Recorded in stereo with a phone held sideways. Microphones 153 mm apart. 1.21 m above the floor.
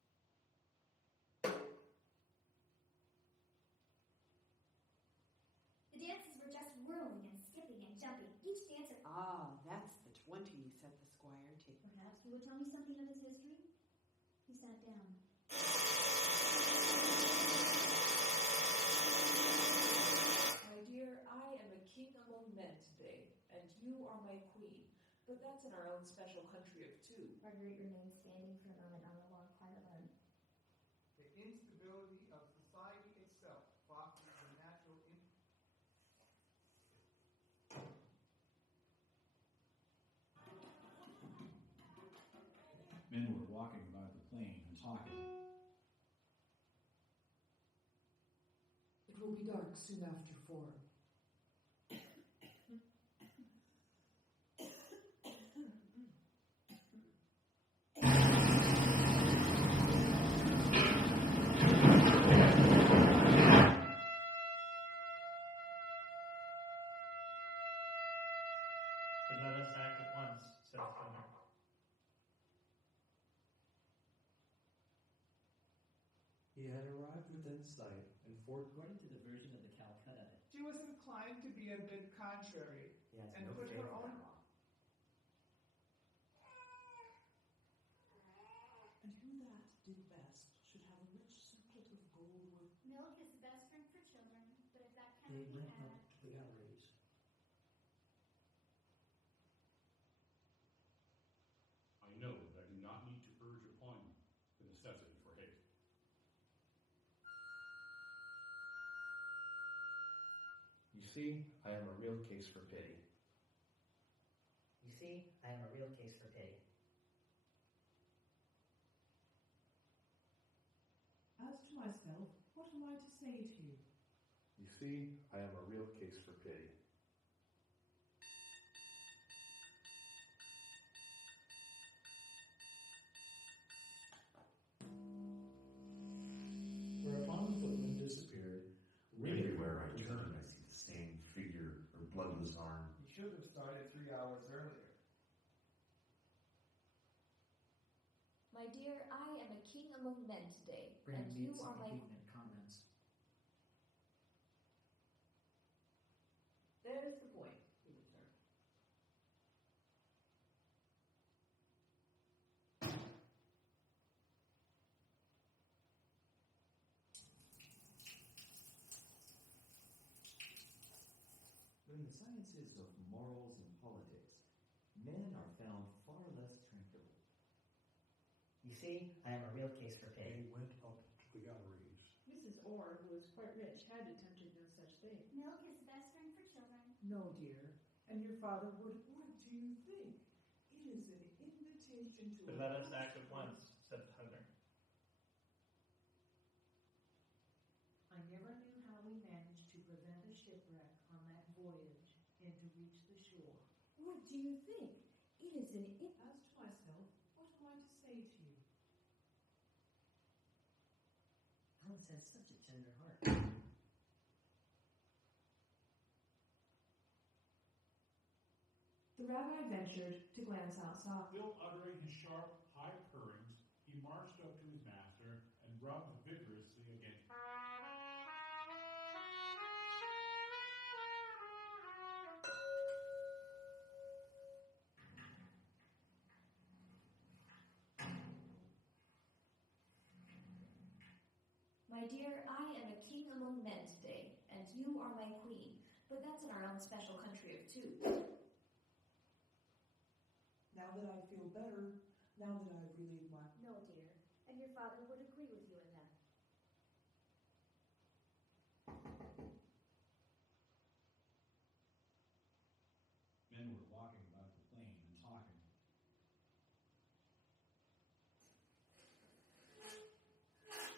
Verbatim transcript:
The dances were just whirling and skipping and jumping. Each dancer... Ah, that's the twenty, said the squire, taking... Perhaps you will tell me something of its history? He sat down. My dear, I am a king among men today, and you are my queen. But that's in our own special country of two. Marguerite remained standing for a moment on the long, quiet lawn. The instability of society itself fosters the natural in- Men were walking about the plain and talking. It will be dark soon after four. Let us act at once, said the Queen. He had arrived within sight, and for according to the version of the Calcutta, she was inclined to be a bit contrary, and no put her own. And who that did best should have a rich circlet of gold with milk is the best drink for children, but if that cannot be had, up to the galleries. I know that I do not need to urge upon you the necessity for haste. You see, I am a real case for pity. You see, I am a real case for pity. As to myself, what am I to say to you? You see, I am a real case for pity. Whereupon the footman disappeared. Everywhere I turn, I see the same figure or bloodless arm. He should have started three hours earlier. My dear, I am a king among men today, Brand and you are my... and comments. That is the point, he returned. In the sciences of morals and politics, men are found far less tranquil. You see, I am a real case for pity. They went up to the galleries. Missus Orr, who was quite rich, had attempted no such thing. Milk is the best drink for children. No, dear. And your father would... What do you think? It is an invitation to... But let us act at once, said the husband. I never knew how we managed to prevent a shipwreck on that voyage and to reach the shore. What do you think? It is an... In- As to myself, what am I to say to you? Alice has such a tender heart. The rabbi ventured to glance outside. Still uttering his sharp, high purrings, he marched up to his master and rubbed vigorously against him. My dear, I am a king among men today, and you are my queen, but that's in our own special country of two. Now that I feel better, now that I've relieved my... No, dear, and your father would agree with you in that. Men were walking about the plain and talking.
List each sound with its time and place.
1.4 s a snare drum: 5° left (ahead or behind), 0.6 m
5.9 s a woman speaking: 60° left (ahead or behind), 1.2 m
9.0 s a woman speaking: 5° right (ahead or behind), 0.5 m
11.8 s a woman speaking: 40° left (ahead or behind), 1.3 m
15.5 s a drill: 45° right (ahead or behind), 0.7 m
20.6 s a woman speaking: 50° left (ahead or behind), 1.1 m
27.4 s a woman speaking: 55° left (ahead or behind), 1.5 m
31.2 s a man speaking: 25° left (ahead or behind), 0.9 m
34.2 s a zipper: 50° left (ahead or behind), 1.3 m
40.4 s singing: 50° left (ahead or behind), 1.8 m
43.1 s a man speaking: 35° left (ahead or behind), 1.2 m
45.1 s a piano: 10° left (ahead or behind), 1.0 m
49.1 s a woman speaking: 30° left (ahead or behind), 0.8 m
51.9 s a cough: 40° left (ahead or behind), 1.2 m
58.0 s hammering: 55° left (ahead or behind), 1.7 m
63.7 s a trumpet: 30° right (ahead or behind), 0.8 m
69.3 s a man speaking: 65° left (ahead or behind), 1.5 m
70.8 s tapping: 55° right (ahead or behind), 0.6 m
76.5 s a man speaking: 80° left, 1.4 m
78.7 s a man speaking: 55° left (ahead or behind), 1.7 m
80.5 s a woman speaking: 20° left (ahead or behind), 0.7 m
83.1 s a man speaking: 20° right (ahead or behind), 0.6 m
86.3 s a cat meowing: 40° left (ahead or behind), 1.7 m
89.0 s a woman speaking: 40° left (ahead or behind), 0.5 m
92.8 s a woman speaking: 60° left (ahead or behind), 1.3 m
95.3 s a man speaking: 50° left (ahead or behind), 1.8 m
102.0 s a man speaking: 40° left (ahead or behind), 0.8 m
107.2 s a flute: 60° left (ahead or behind), 0.5 m
110.9 s a man speaking: 40° left (ahead or behind), 0.6 m
114.8 s a man speaking: 60° left (ahead or behind), 1.4 m
121.4 s a woman speaking: 60° left (ahead or behind), 1.7 m
124.6 s a man speaking: 70° left (ahead or behind), 1.0 m
128.2 s an alarm clock: 5° right (ahead or behind), 0.6 m
134.8 s a microwave: 65° left (ahead or behind), 0.6 m
137.0 s a man speaking: 65° left (ahead or behind), 1.4 m
139.2 s a man speaking: 45° left (ahead or behind), 1.3 m
143.0 s a man speaking: 60° left (ahead or behind), 1.5 m
148.5 s a woman speaking: 30° left (ahead or behind), 0.6 m
151.1 s a man speaking: 75° left (ahead or behind), 0.9 m
156.8 s a woman speaking: 70° left (ahead or behind), 1.3 m
162.8 s a door slam: 80° left, 1.5 m
167.1 s dripping: 55° left (ahead or behind), 1.2 m
171.9 s a man speaking: 55° left (ahead or behind), 0.6 m
178.6 s a man speaking: 55° left (ahead or behind), 1.0 m
180.2 s a man speaking: 15° right (ahead or behind), 0.7 m
182.3 s a woman speaking: 50° left (ahead or behind), 0.6 m
185.3 s a woman speaking: 25° left (ahead or behind), 1.2 m
187.0 s a woman speaking: 85° left, 1.0 m
189.1 s a woman speaking: 55° left (ahead or behind), 1.4 m
192.5 s a man speaking: 25° right (ahead or behind), 0.9 m
198.1 s a woman speaking: 20° right (ahead or behind), 0.6 m
204.0 s a woman speaking: 70° left (ahead or behind), 0.7 m
206.2 s a woman speaking: 55° left (ahead or behind), 1.5 m
211.8 s a man speaking: 60° left (ahead or behind), 1.7 m
213.2 s a door slam: 70° right (ahead or behind), 0.5 m
219.2 s a woman speaking: 55° left (ahead or behind), 1.6 m
221.3 s a man speaking: 60° left (ahead or behind), 1.2 m
227.3 s a trumpet: 30° left (ahead or behind), 0.6 m
232.4 s a chime: 25° right (ahead or behind), 0.6 m
235.0 s a sliding door: 65° left (ahead or behind), 0.8 m
241.9 s a woman speaking: 55° left (ahead or behind), 1.1 m
248.0 s a whoosh: 65° left (ahead or behind), 0.8 m
250.7 s a woman speaking: 75° left (ahead or behind), 1.3 m
253.6 s a woman speaking: 20° right (ahead or behind), 0.8 m
258.9 s knocking: 25° right (ahead or behind), 0.6 m
263.5 s a man speaking: 50° left (ahead or behind), 1.1 m
268.4 s a squeak: 15° right (ahead or behind), 0.7 m